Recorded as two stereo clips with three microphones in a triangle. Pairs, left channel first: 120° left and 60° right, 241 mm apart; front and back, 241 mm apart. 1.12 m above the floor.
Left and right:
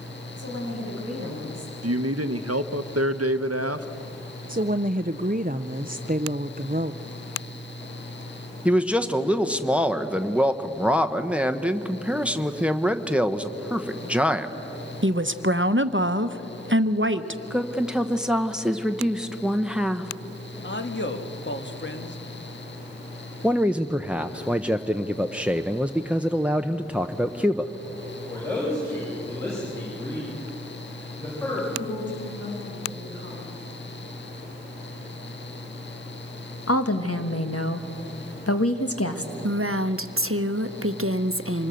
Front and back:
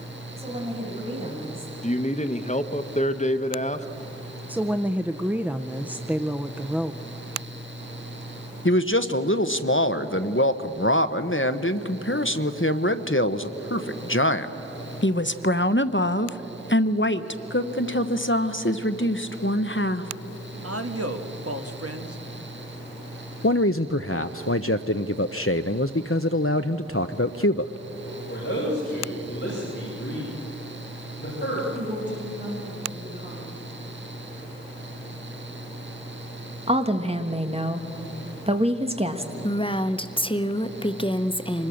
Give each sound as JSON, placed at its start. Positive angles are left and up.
{"t": 0.4, "sound": "a woman speaking", "azimuth_deg": 115, "distance_m": 6.5}
{"t": 1.8, "sound": "a man speaking", "azimuth_deg": -60, "distance_m": 0.7}
{"t": 4.5, "sound": "a woman speaking", "azimuth_deg": -100, "distance_m": 0.5}
{"t": 8.7, "sound": "a man speaking", "azimuth_deg": 25, "distance_m": 1.0}
{"t": 15.0, "sound": "a woman speaking", "azimuth_deg": -30, "distance_m": 0.8}
{"t": 17.5, "sound": "a woman speaking", "azimuth_deg": 25, "distance_m": 1.1}
{"t": 20.6, "sound": "a man speaking", "azimuth_deg": 160, "distance_m": 1.7}
{"t": 23.4, "sound": "a man speaking", "azimuth_deg": 25, "distance_m": 0.5}
{"t": 28.3, "sound": "a man speaking", "azimuth_deg": 45, "distance_m": 7.0}
{"t": 31.7, "sound": "a woman speaking", "azimuth_deg": 120, "distance_m": 6.5}
{"t": 36.7, "sound": "a woman speaking", "azimuth_deg": 115, "distance_m": 1.6}
{"t": 39.4, "sound": "a woman speaking", "azimuth_deg": -65, "distance_m": 0.8}